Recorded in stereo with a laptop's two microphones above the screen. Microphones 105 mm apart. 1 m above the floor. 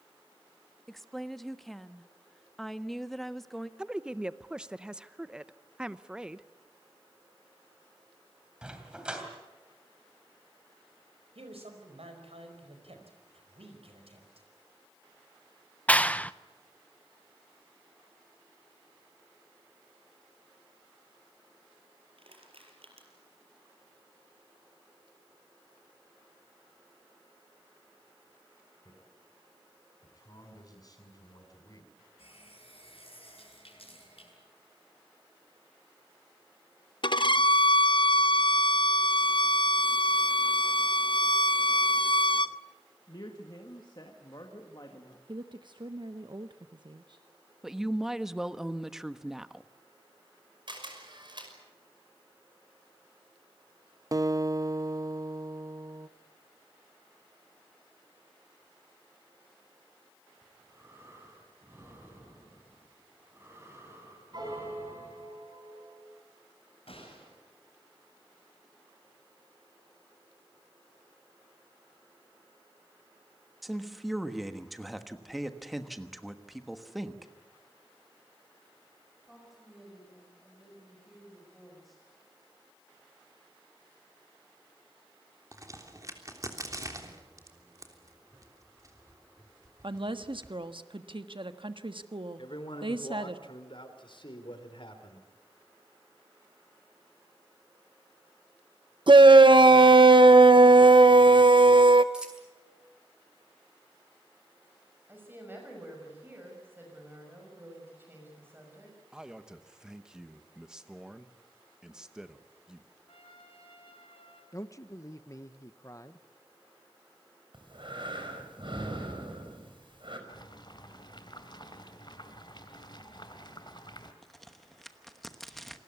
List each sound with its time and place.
0.9 s a woman speaking: centre (ahead or behind), 1.2 m
3.8 s a woman speaking: 10° right (ahead or behind), 0.8 m
8.6 s a dog barking: 10° right (ahead or behind), 2.5 m
11.3 s a man speaking: 80° right, 5 m
15.9 s a clap: 15° left (ahead or behind), 0.5 m
22.2 s crushing: 70° right (ahead or behind), 5 m
28.9 s a man speaking: 40° left (ahead or behind), 6.5 m
32.2 s a running tap: 75° left (ahead or behind), 8.5 m
37.0 s a violin: 55° left (ahead or behind), 0.6 m
43.1 s a man speaking: 45° left (ahead or behind), 1.8 m
45.3 s a woman speaking: 50° right (ahead or behind), 0.8 m
47.6 s a woman speaking: 5° right (ahead or behind), 1.1 m
50.7 s a camera shutter: 50° right (ahead or behind), 5.5 m
54.1 s a guitar: 35° right (ahead or behind), 0.5 m
60.4 s breathing: 25° right (ahead or behind), 4.5 m
64.3 s a piano: 45° right (ahead or behind), 4.5 m
66.9 s a gunshot: 70° left (ahead or behind), 8 m
73.6 s a man speaking: centre (ahead or behind), 1.2 m
79.2 s a woman speaking: centre (ahead or behind), 6 m
85.5 s a crack: 35° right (ahead or behind), 3 m
89.8 s a woman speaking: 60° right (ahead or behind), 1.4 m
92.4 s a man speaking: 55° left (ahead or behind), 4 m
99.1 s a shout: 55° right (ahead or behind), 0.6 m
102.1 s a dropped coin: 10° right (ahead or behind), 6 m
105.1 s a woman speaking: 20° right (ahead or behind), 6 m
109.1 s a man speaking: 5° right (ahead or behind), 1.1 m
113.1 s a trumpet: 80° left, 6 m
114.5 s a man speaking: 30° left (ahead or behind), 0.9 m
117.5 s breathing: 55° right (ahead or behind), 5 m
120.3 s boiling: 50° left (ahead or behind), 2.5 m
124.2 s a crack: centre (ahead or behind), 1.0 m